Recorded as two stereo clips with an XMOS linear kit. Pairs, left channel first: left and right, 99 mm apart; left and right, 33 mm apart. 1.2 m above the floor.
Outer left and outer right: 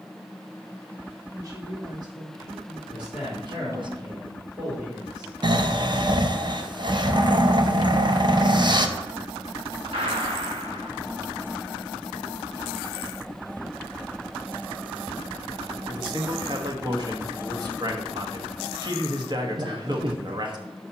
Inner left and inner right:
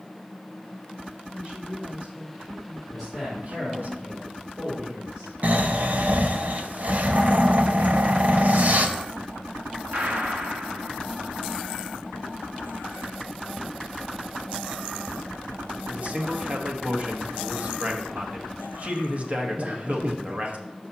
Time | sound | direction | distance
1.3 | a woman speaking | 40° right (ahead or behind) | 2.5 m
2.9 | a man speaking | 10° right (ahead or behind) | 3.5 m
5.4 | snoring | 45° right (ahead or behind) | 0.7 m
9.9 | a gunshot | 65° right (ahead or behind) | 1.5 m
15.9 | a man speaking | 45° right (ahead or behind) | 1.5 m
19.6 | a man speaking | 50° right (ahead or behind) | 0.9 m